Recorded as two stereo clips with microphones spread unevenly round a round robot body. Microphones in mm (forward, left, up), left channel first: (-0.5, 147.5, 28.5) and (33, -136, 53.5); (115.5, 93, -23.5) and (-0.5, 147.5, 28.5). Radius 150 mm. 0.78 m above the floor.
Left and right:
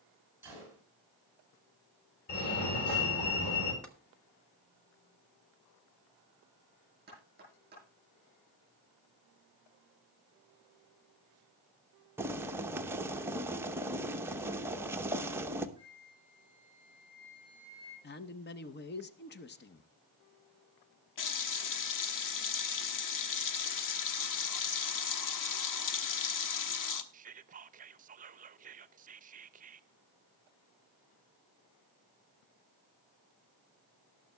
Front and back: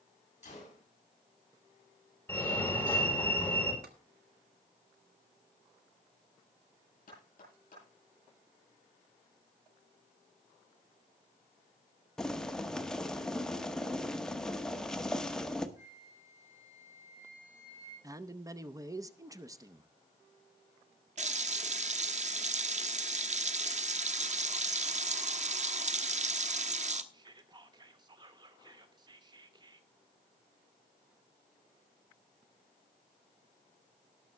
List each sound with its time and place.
0.4 s a gunshot: straight ahead, 6.5 m
2.3 s a fire alarm: 40° left, 6 m
3.8 s tapping: straight behind, 1.5 m
7.1 s knocking: 25° right, 10 m
12.2 s boiling: straight ahead, 1.0 m
15.8 s a flute: 10° right, 8.5 m
18.0 s a man speaking: 75° left, 0.8 m
21.2 s a running tap: 115° left, 1.2 m
27.1 s whispering: 130° right, 0.6 m